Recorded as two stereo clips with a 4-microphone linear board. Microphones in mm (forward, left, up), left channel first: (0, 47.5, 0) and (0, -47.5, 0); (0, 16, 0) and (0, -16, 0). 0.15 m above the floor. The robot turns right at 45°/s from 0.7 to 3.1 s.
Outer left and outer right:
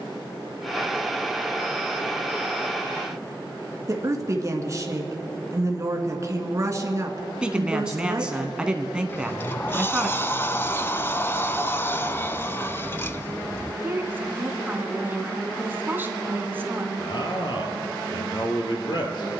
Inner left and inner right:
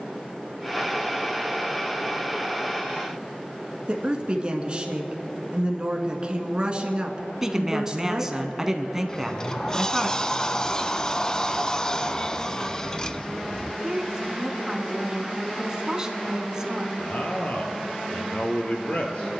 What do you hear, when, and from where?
3.9 s a woman speaking: 35° right (ahead or behind), 2 m
7.4 s a man speaking: 10° right (ahead or behind), 1.2 m
9.1 s a sliding door: 25° left (ahead or behind), 0.5 m
13.8 s a woman speaking: 25° right (ahead or behind), 1.5 m
17.0 s a man speaking: 60° left (ahead or behind), 3 m